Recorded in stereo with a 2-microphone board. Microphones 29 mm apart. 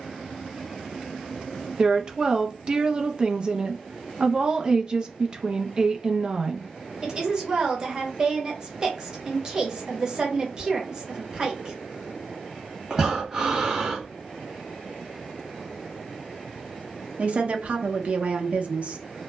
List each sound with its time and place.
1.8 s a woman speaking: 25° right (ahead or behind), 0.5 m
7.0 s a woman speaking: 25° right (ahead or behind), 0.9 m
12.9 s breathing: 15° right (ahead or behind), 1.4 m
17.2 s a woman speaking: 45° right (ahead or behind), 0.7 m